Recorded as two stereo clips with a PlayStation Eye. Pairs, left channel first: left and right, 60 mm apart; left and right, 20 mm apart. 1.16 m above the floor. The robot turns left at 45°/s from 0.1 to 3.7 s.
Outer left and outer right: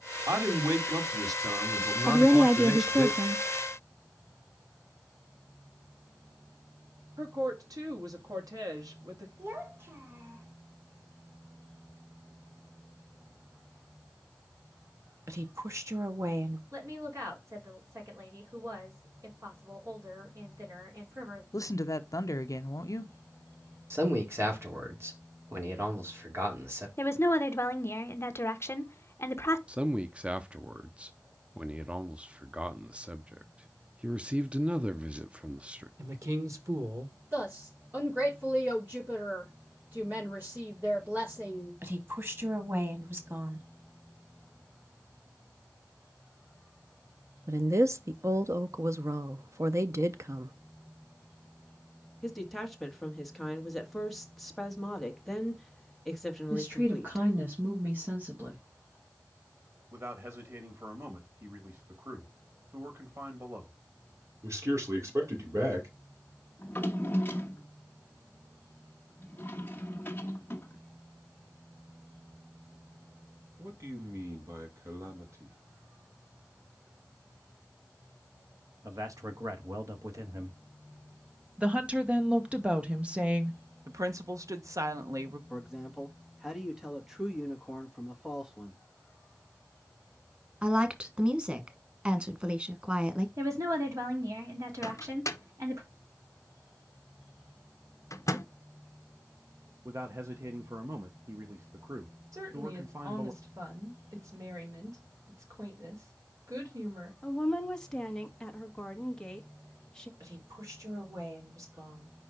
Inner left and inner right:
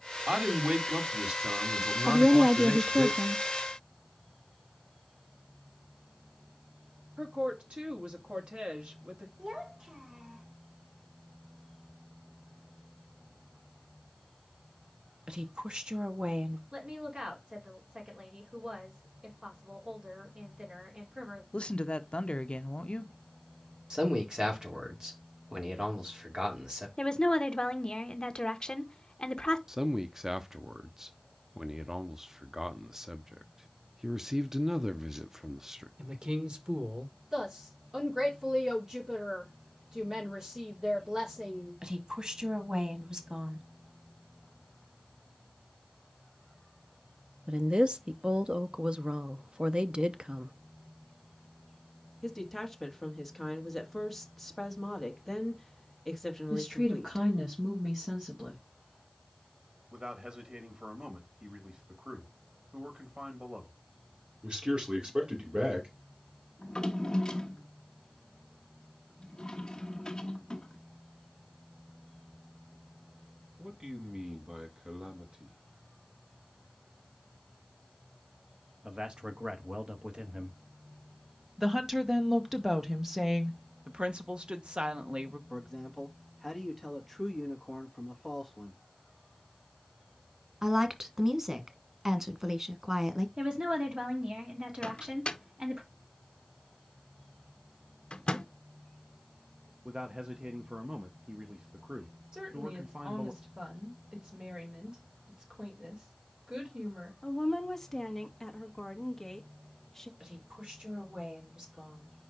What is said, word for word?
I didn't wake up this time until nine o'clock the next day. Her court, too, was a cortege with the... But he pushed her away and... Let me look out, said the second lady, who was, if possible, older and thinner and firmer. Listen to that thunder again, won't you? Some weeks afterwards, when he had almost forgotten the sep- There was no other dwelling near in that direction, and the pros- Some weeks afterwards, when he had almost forgotten the subject, he received another visit from the street. And the king's fool. Thus, ungratefully, O Jupiter, do men receive their blessing. But he pushed her away and was gone. But in this the old oak was wrong, for they did come. His detachment from his kind was at first spasmodic, then exceptionally His treat of kindness moved me sensibly. Without hesitating for a moment, he released the crew, who were confined below. We scarcely expected you back. What do you mean by a calamity? A vast regret welled up within him. The hunter then looked about him, saying, The principal stood silently. For example, how do you tell a true unicorn from a false one? I liked the music, answered Felicia quietly. There was no other dwelling near in that direction, and the... Without hesitating for a moment, he released the crew. Certainly it's honest fun, it's merriment, it's quaintness, good humor. A woman was standing at her garden gate. She... But he pushed her away and was gone.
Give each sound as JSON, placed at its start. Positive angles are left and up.
{"t": 0.3, "sound": "a man speaking", "azimuth_deg": -60, "distance_m": 1.7}
{"t": 2.1, "sound": "a woman speaking", "azimuth_deg": -5, "distance_m": 0.5}
{"t": 7.2, "sound": "a woman speaking", "side_deg": -80, "distance_m": 2.0}
{"t": 9.4, "sound": "a child speaking", "side_deg": -45, "distance_m": 2.5}
{"t": 15.3, "sound": "a woman speaking", "side_deg": -50, "distance_m": 0.9}
{"t": 16.7, "sound": "a woman speaking", "side_deg": -60, "distance_m": 3.5}
{"t": 21.5, "sound": "a woman speaking", "side_deg": 65, "distance_m": 0.6}
{"t": 23.9, "sound": "a man speaking", "side_deg": -45, "distance_m": 2.5}
{"t": 27.0, "sound": "a woman speaking", "side_deg": 45, "distance_m": 1.1}
{"t": 29.7, "sound": "a man speaking", "side_deg": -20, "distance_m": 0.6}
{"t": 36.0, "sound": "a man speaking", "side_deg": -50, "distance_m": 1.3}
{"t": 37.3, "sound": "a woman speaking", "side_deg": -35, "distance_m": 3.5}
{"t": 41.8, "sound": "a woman speaking", "side_deg": -40, "distance_m": 1.6}
{"t": 47.5, "sound": "a woman speaking", "side_deg": -55, "distance_m": 0.7}
{"t": 52.2, "sound": "a woman speaking", "side_deg": 0, "distance_m": 1.6}
{"t": 56.5, "sound": "a woman speaking", "side_deg": -30, "distance_m": 1.9}
{"t": 59.9, "sound": "a man speaking", "side_deg": -50, "distance_m": 2.0}
{"t": 64.4, "sound": "a man speaking", "side_deg": -55, "distance_m": 2.5}
{"t": 66.6, "sound": "a drawer", "side_deg": 30, "distance_m": 1.2}
{"t": 73.6, "sound": "a man speaking", "side_deg": -50, "distance_m": 1.8}
{"t": 78.8, "sound": "a man speaking", "side_deg": -65, "distance_m": 1.2}
{"t": 81.6, "sound": "a woman speaking", "side_deg": -20, "distance_m": 1.2}
{"t": 83.9, "sound": "a woman speaking", "side_deg": -60, "distance_m": 1.0}
{"t": 85.5, "sound": "a man speaking", "side_deg": -5, "distance_m": 1.8}
{"t": 90.6, "sound": "a woman speaking", "side_deg": -20, "distance_m": 1.2}
{"t": 93.4, "sound": "a woman speaking", "side_deg": -60, "distance_m": 3.0}
{"t": 94.8, "sound": "a microwave", "side_deg": 60, "distance_m": 0.8}
{"t": 99.8, "sound": "a man speaking", "side_deg": -50, "distance_m": 0.9}
{"t": 102.3, "sound": "a woman speaking", "side_deg": -60, "distance_m": 4.0}
{"t": 107.2, "sound": "a woman speaking", "side_deg": 10, "distance_m": 1.3}
{"t": 110.2, "sound": "a woman speaking", "side_deg": -65, "distance_m": 4.0}